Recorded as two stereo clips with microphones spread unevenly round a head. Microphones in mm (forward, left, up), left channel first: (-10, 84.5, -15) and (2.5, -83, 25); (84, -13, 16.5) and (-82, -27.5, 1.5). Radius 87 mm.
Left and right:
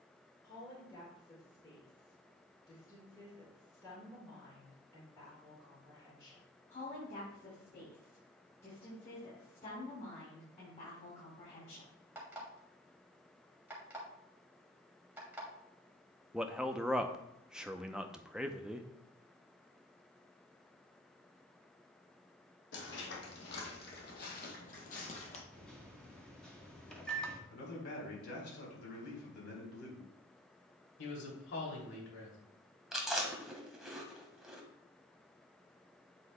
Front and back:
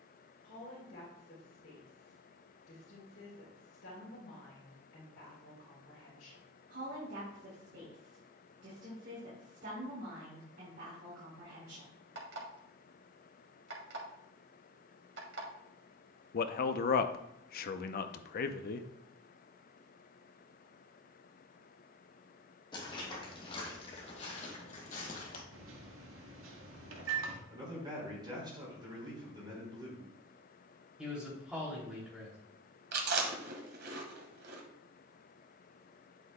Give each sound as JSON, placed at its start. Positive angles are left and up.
{"t": 0.4, "sound": "a woman speaking", "azimuth_deg": 25, "distance_m": 3.0}
{"t": 6.7, "sound": "a woman speaking", "azimuth_deg": 145, "distance_m": 4.0}
{"t": 12.2, "sound": "an alarm clock", "azimuth_deg": -160, "distance_m": 2.5}
{"t": 16.3, "sound": "a man speaking", "azimuth_deg": 10, "distance_m": 0.6}
{"t": 22.7, "sound": "footsteps", "azimuth_deg": 65, "distance_m": 3.0}
{"t": 25.5, "sound": "a microwave", "azimuth_deg": 180, "distance_m": 1.3}
{"t": 27.5, "sound": "a man speaking", "azimuth_deg": 120, "distance_m": 4.0}
{"t": 31.0, "sound": "a man speaking", "azimuth_deg": 100, "distance_m": 3.0}
{"t": 32.9, "sound": "chewing", "azimuth_deg": -165, "distance_m": 1.4}